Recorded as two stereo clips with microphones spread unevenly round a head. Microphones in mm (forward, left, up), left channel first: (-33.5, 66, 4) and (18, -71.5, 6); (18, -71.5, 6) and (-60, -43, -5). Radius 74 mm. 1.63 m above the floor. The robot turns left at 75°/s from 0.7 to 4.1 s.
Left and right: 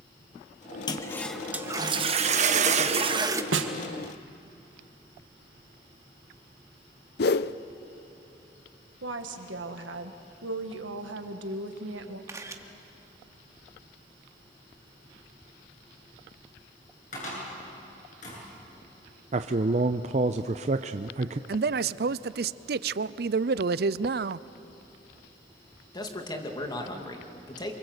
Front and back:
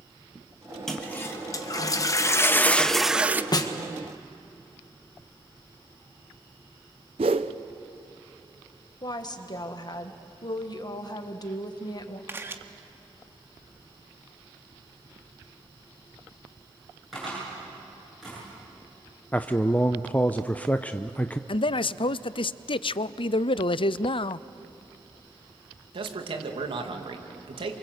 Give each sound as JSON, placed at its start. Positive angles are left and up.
{"t": 0.9, "sound": "a toilet flushing", "azimuth_deg": 55, "distance_m": 1.0}
{"t": 3.5, "sound": "a snare drum", "azimuth_deg": -60, "distance_m": 1.8}
{"t": 7.2, "sound": "a whoosh", "azimuth_deg": 120, "distance_m": 0.6}
{"t": 9.0, "sound": "a woman speaking", "azimuth_deg": -60, "distance_m": 1.9}
{"t": 12.3, "sound": "a camera shutter", "azimuth_deg": -135, "distance_m": 1.6}
{"t": 17.1, "sound": "a cupboard door", "azimuth_deg": 70, "distance_m": 10.0}
{"t": 19.3, "sound": "a man speaking", "azimuth_deg": -80, "distance_m": 0.6}
{"t": 21.5, "sound": "a man speaking", "azimuth_deg": -45, "distance_m": 0.6}
{"t": 25.9, "sound": "a man speaking", "azimuth_deg": 175, "distance_m": 2.5}